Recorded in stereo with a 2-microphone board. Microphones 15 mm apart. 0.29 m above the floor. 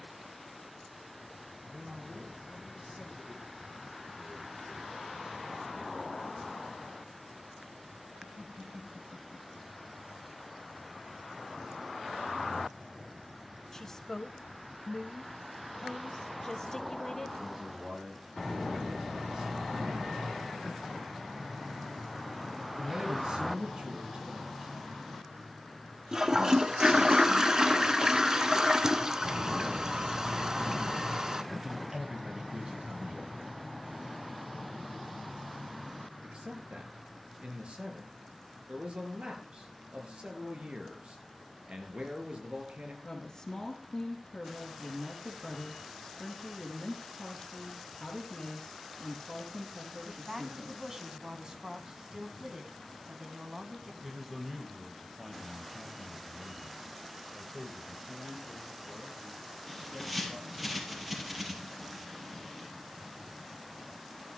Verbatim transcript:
She spoke, moved, posed, gesticulated. Water. Except that, in the seventh, there was a lapse of several years. And where was the volcanic? From a small clean kernel of melted butter, sprinkled with minced parsley, powdered mace, and salt and pepper. The back of the bushes while the sprout still flitted, but they no longer get. It is unusual to find an encampment of the raven. I told you the sand over blood and dead bodies.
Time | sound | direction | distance
1.7 | a man speaking | 45° right (ahead or behind) | 3 m
8.2 | laughter | 70° right (ahead or behind) | 2.5 m
13.7 | a woman speaking | 35° left (ahead or behind) | 1.1 m
17.4 | a man speaking | 55° right (ahead or behind) | 5.5 m
22.8 | a man speaking | 55° right (ahead or behind) | 3 m
26.1 | a toilet flushing | 35° right (ahead or behind) | 0.6 m
31.5 | a man speaking | 45° right (ahead or behind) | 2.0 m
36.2 | a man speaking | 80° right | 4.5 m
43.0 | a woman speaking | 35° left (ahead or behind) | 3.5 m
49.9 | a woman speaking | 35° right (ahead or behind) | 2.5 m
54.0 | a man speaking | 5° right (ahead or behind) | 1.8 m
58.1 | a man speaking | 75° right (ahead or behind) | 6.5 m
59.7 | a bird | 5° right (ahead or behind) | 4.5 m